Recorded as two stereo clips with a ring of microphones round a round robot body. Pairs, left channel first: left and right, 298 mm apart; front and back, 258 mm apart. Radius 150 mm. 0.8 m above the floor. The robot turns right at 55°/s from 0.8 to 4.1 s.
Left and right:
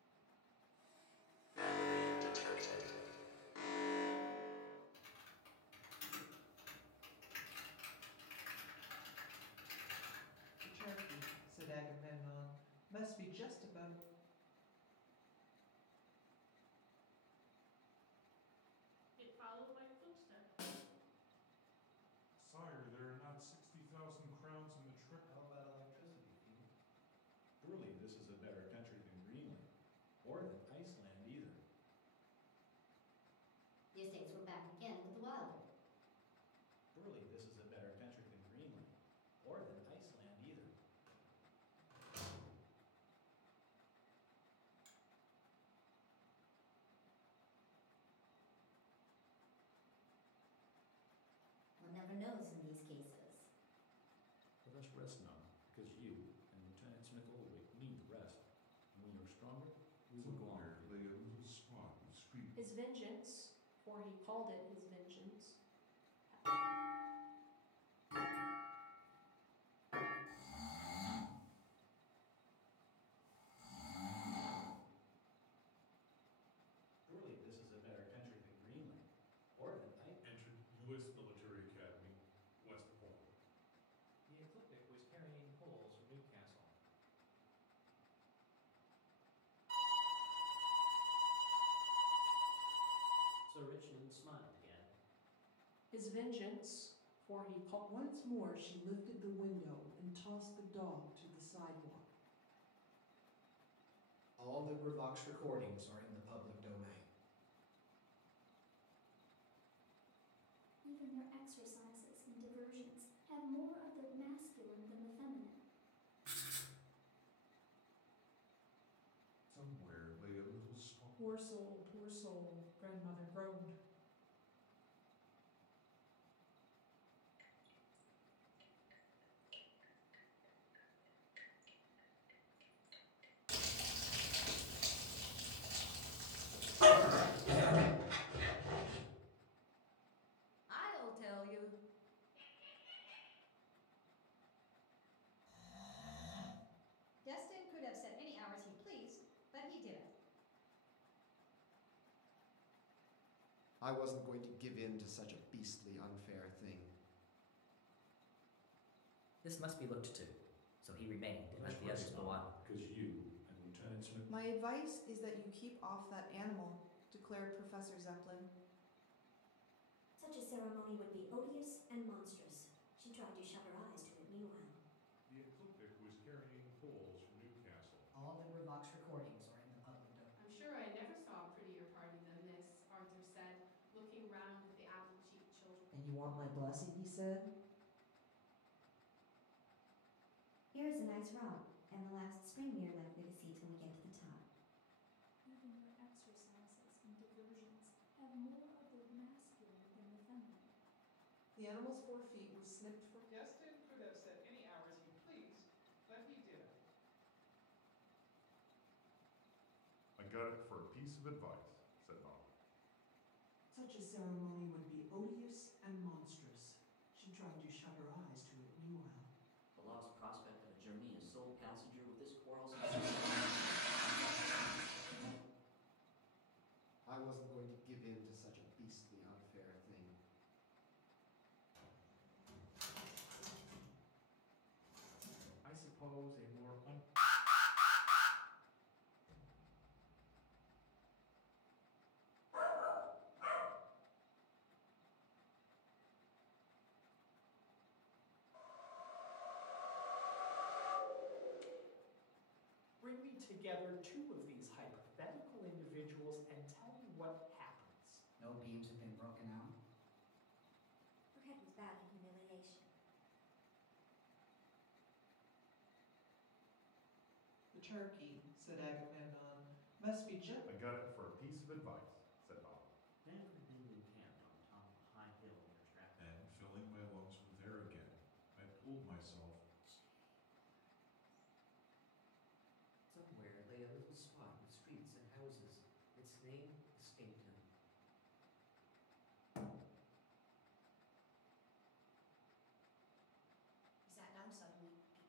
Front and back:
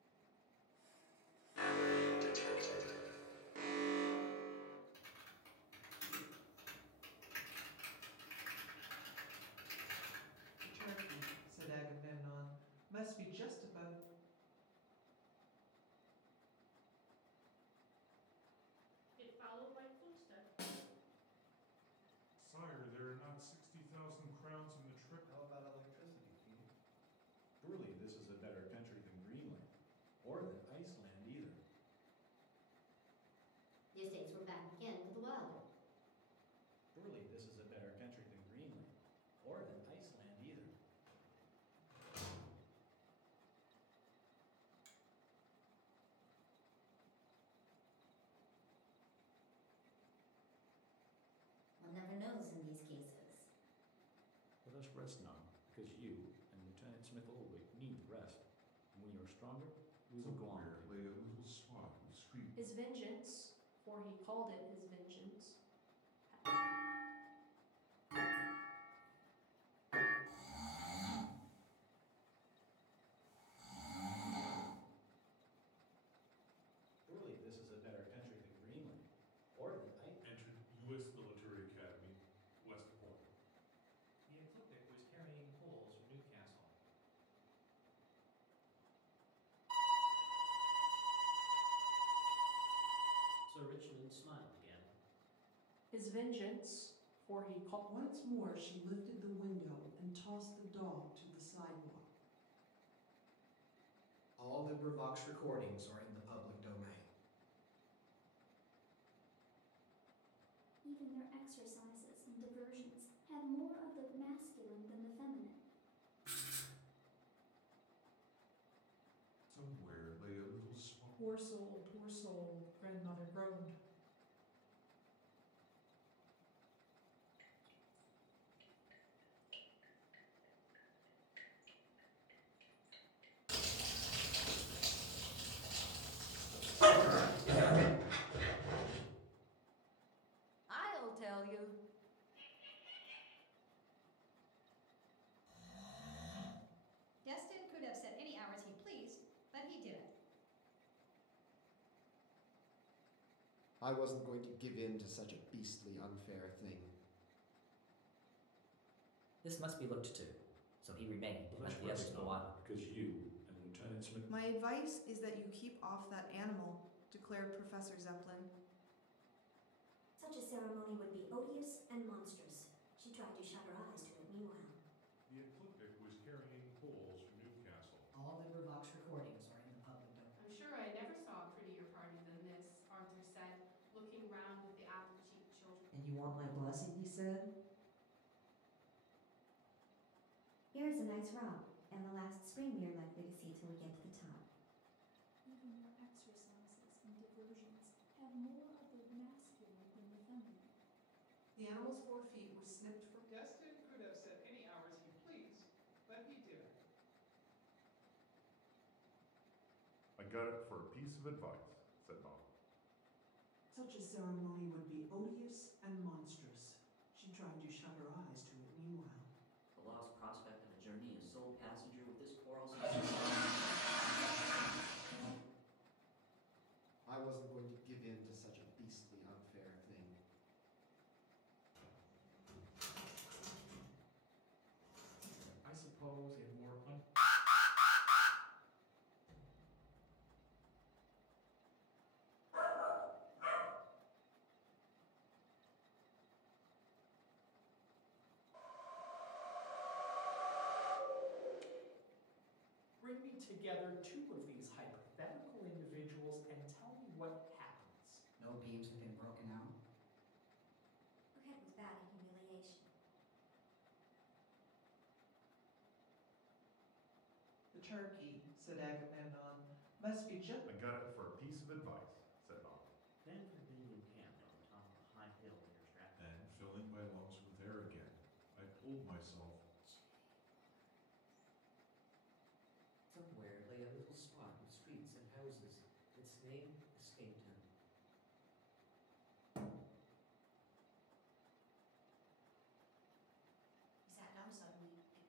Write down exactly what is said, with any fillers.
The turkey, said Agamemnon, must be just about it followed by footsteps. Sire, there are not sixty thousand crowns in the trip. How about electricity, King? Surely this is a better country than Greenland, or than Iceland either. The estates were back again with the Wilder. Surely this is a better country than Greenland, or than Iceland either. One never knows in these cases. Let us rest now, because you and Lieutenant Smith Ulrich need rest. And when you are stronger, we will go on. Lay a little spot in the street. His vengeance, for he called it his vengeance. Surely this is a better country than Greenland, or than Iceland. Entered U S Military Academy, West Point. The Ecliptic was carrying coals from Newcastle. Sir Richmond smiled again. His vengeance, for he called. Once more she lifted the window and tossed the dog to the sidewalk. All LibriVox recordings are in the public domain. Even their exercises and diversions have more of the masculine than the feminine. Somewhere lay a little spot. Poor soul, poor soul, grandmother groaned. I'll tell you. Destin could have set any hours he pleased, but he didn't. I wasn't going to give in to such a beastly, unfair thing. This must be looked to, so he remained and let the others go on. Because you and Lieutenant Smith... My advice is that you keep off that animal, declared Professor Zeppelin. Such a ceremony would be odious and monstrous. She tried to shut her eyes to it meanwhile. The Ecliptic was carrying coals from Newcastle. All LibriVox recordings are in the public domain. I'm sure I never saw a prettier party than this, Arthur said, looking round with the apple-cheeked children. And you want my blessing, he said? Here's a nice rock, and the last spring we are likely to see till we get to the top. Even your exercises and diversions have more of the masculine than the feminine. The animal's four feet were snipped from... Destin could have set any hours he pleased, but he didn't. I got it for a piece of advice, said Bob. Such a ceremony would be odious and monstrous. She tried to shut her eyes to it meanwhile. The lost prospect of a journey as sole passenger with this quarrelsome... I wasn't going to give in to such a beastly, unfair thing. I suppose a more un... Bring me together two of these hypothetical individuals and tell me what happens. No beams have been broken out. Her head was bowed in humiliation. The turkey, said Agamemnon, must be just... I got it for a piece of advice, said Bob. Then they encamped on the top of a high hill near Stratford. And filling my lungs with air again, I pulled myself. Somewhere lay a little spot with streets and houses. Its name escaped him. He sat down suddenly,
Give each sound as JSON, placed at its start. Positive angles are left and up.
{"t": 1.6, "sound": "an alarm", "azimuth_deg": 10, "distance_m": 0.8}
{"t": 4.9, "sound": "typing on a keyboard", "azimuth_deg": 80, "distance_m": 2.0}
{"t": 10.6, "sound": "a woman speaking", "azimuth_deg": 175, "distance_m": 0.8}
{"t": 14.0, "sound": "a ringtone", "azimuth_deg": -100, "distance_m": 0.7}
{"t": 19.2, "sound": "a woman speaking", "azimuth_deg": -125, "distance_m": 1.1}
{"t": 20.6, "sound": "a snare drum", "azimuth_deg": 50, "distance_m": 0.8}
{"t": 22.4, "sound": "a man speaking", "azimuth_deg": 45, "distance_m": 2.0}
{"t": 25.3, "sound": "a man speaking", "azimuth_deg": 105, "distance_m": 1.6}
{"t": 27.6, "sound": "a man speaking", "azimuth_deg": 70, "distance_m": 0.9}
{"t": 33.9, "sound": "a woman speaking", "azimuth_deg": 45, "distance_m": 1.6}
{"t": 37.0, "sound": "a man speaking", "azimuth_deg": 125, "distance_m": 0.9}
{"t": 41.1, "sound": "a rattle", "azimuth_deg": -45, "distance_m": 0.7}
{"t": 44.9, "sound": "a finger snap", "azimuth_deg": -160, "distance_m": 1.2}
{"t": 51.8, "sound": "a woman speaking", "azimuth_deg": -155, "distance_m": 1.4}
{"t": 54.6, "sound": "a man speaking", "azimuth_deg": 90, "distance_m": 0.5}
{"t": 60.2, "sound": "a man speaking", "azimuth_deg": -100, "distance_m": 0.7}
{"t": 62.6, "sound": "a woman speaking", "azimuth_deg": -140, "distance_m": 0.6}
{"t": 66.5, "sound": "a clunk", "azimuth_deg": -165, "distance_m": 1.6}
{"t": 70.3, "sound": "snoring", "azimuth_deg": 90, "distance_m": 1.4}
{"t": 77.1, "sound": "a man speaking", "azimuth_deg": 85, "distance_m": 1.7}
{"t": 80.2, "sound": "a man speaking", "azimuth_deg": 35, "distance_m": 1.6}
{"t": 84.3, "sound": "a man speaking", "azimuth_deg": -165, "distance_m": 1.1}
{"t": 89.7, "sound": "a violin", "azimuth_deg": -115, "distance_m": 1.0}
{"t": 93.5, "sound": "a man speaking", "azimuth_deg": -165, "distance_m": 1.3}
{"t": 95.9, "sound": "a woman speaking", "azimuth_deg": 75, "distance_m": 0.8}
{"t": 97.9, "sound": "a woman speaking", "azimuth_deg": -170, "distance_m": 1.2}
{"t": 104.4, "sound": "a man speaking", "azimuth_deg": -35, "distance_m": 0.9}
{"t": 110.8, "sound": "a woman speaking", "azimuth_deg": -85, "distance_m": 0.8}
{"t": 116.2, "sound": "writing", "azimuth_deg": -100, "distance_m": 1.1}
{"t": 119.5, "sound": "a man speaking", "azimuth_deg": 5, "distance_m": 1.1}
{"t": 121.2, "sound": "a woman speaking", "azimuth_deg": 10, "distance_m": 1.4}
{"t": 127.4, "sound": "dripping", "azimuth_deg": -100, "distance_m": 1.7}
{"t": 133.5, "sound": "crumpling", "azimuth_deg": -105, "distance_m": 1.5}
{"t": 136.8, "sound": "a dog barking", "azimuth_deg": -130, "distance_m": 0.7}
{"t": 140.7, "sound": "a woman speaking", "azimuth_deg": 90, "distance_m": 0.6}
{"t": 142.3, "sound": "laughter", "azimuth_deg": 15, "distance_m": 1.4}
{"t": 145.5, "sound": "snoring", "azimuth_deg": 45, "distance_m": 1.7}
{"t": 147.2, "sound": "a woman speaking", "azimuth_deg": 165, "distance_m": 0.6}
{"t": 153.8, "sound": "a man speaking", "azimuth_deg": 70, "distance_m": 0.6}
{"t": 159.4, "sound": "a man speaking", "azimuth_deg": 125, "distance_m": 0.6}
{"t": 161.5, "sound": "a man speaking", "azimuth_deg": 90, "distance_m": 1.5}
{"t": 164.3, "sound": "a woman speaking", "azimuth_deg": 15, "distance_m": 0.6}
{"t": 170.2, "sound": "a woman speaking", "azimuth_deg": 150, "distance_m": 1.4}
{"t": 175.3, "sound": "a man speaking", "azimuth_deg": 35, "distance_m": 0.7}
{"t": 178.1, "sound": "a man speaking", "azimuth_deg": -140, "distance_m": 1.5}
{"t": 180.4, "sound": "a woman speaking", "azimuth_deg": 35, "distance_m": 2.0}
{"t": 185.9, "sound": "a woman speaking", "azimuth_deg": -160, "distance_m": 0.5}
{"t": 190.7, "sound": "a woman speaking", "azimuth_deg": 70, "distance_m": 1.0}
{"t": 195.4, "sound": "a woman speaking", "azimuth_deg": 120, "distance_m": 1.6}
{"t": 201.6, "sound": "a woman speaking", "azimuth_deg": -170, "distance_m": 1.4}
{"t": 203.3, "sound": "a woman speaking", "azimuth_deg": 80, "distance_m": 2.0}
{"t": 210.2, "sound": "a man speaking", "azimuth_deg": 80, "distance_m": 0.7}
{"t": 213.7, "sound": "a woman speaking", "azimuth_deg": 100, "distance_m": 1.9}
{"t": 219.8, "sound": "a man speaking", "azimuth_deg": -85, "distance_m": 1.2}
{"t": 222.7, "sound": "a toilet flushing", "azimuth_deg": -115, "distance_m": 0.6}
{"t": 227.1, "sound": "a man speaking", "azimuth_deg": 25, "distance_m": 1.8}
{"t": 231.8, "sound": "a cupboard door", "azimuth_deg": -90, "distance_m": 1.1}
{"t": 235.6, "sound": "a man speaking", "azimuth_deg": 170, "distance_m": 1.0}
{"t": 237.2, "sound": "an alarm", "azimuth_deg": 40, "distance_m": 0.6}
{"t": 239.3, "sound": "an explosion", "azimuth_deg": 65, "distance_m": 1.8}
{"t": 242.5, "sound": "a shout", "azimuth_deg": 40, "distance_m": 0.9}
{"t": 248.5, "sound": "a whoosh", "azimuth_deg": 90, "distance_m": 0.8}
{"t": 253.0, "sound": "a man speaking", "azimuth_deg": 45, "distance_m": 1.5}
{"t": 258.4, "sound": "a man speaking", "azimuth_deg": 175, "distance_m": 1.7}
{"t": 261.4, "sound": "a woman speaking", "azimuth_deg": -170, "distance_m": 1.1}
{"t": 267.7, "sound": "a woman speaking", "azimuth_deg": -110, "distance_m": 1.6}
{"t": 270.7, "sound": "a man speaking", "azimuth_deg": 170, "distance_m": 0.8}
{"t": 273.2, "sound": "a man speaking", "azimuth_deg": -125, "distance_m": 0.7}
{"t": 276.2, "sound": "a man speaking", "azimuth_deg": 65, "distance_m": 2.0}
{"t": 279.8, "sound": "whispering", "azimuth_deg": 5, "distance_m": 1.0}
{"t": 283.1, "sound": "a man speaking", "azimuth_deg": 115, "distance_m": 1.4}
{"t": 289.6, "sound": "a thud", "azimuth_deg": 110, "distance_m": 0.6}
{"t": 294.1, "sound": "a woman speaking", "azimuth_deg": 180, "distance_m": 1.5}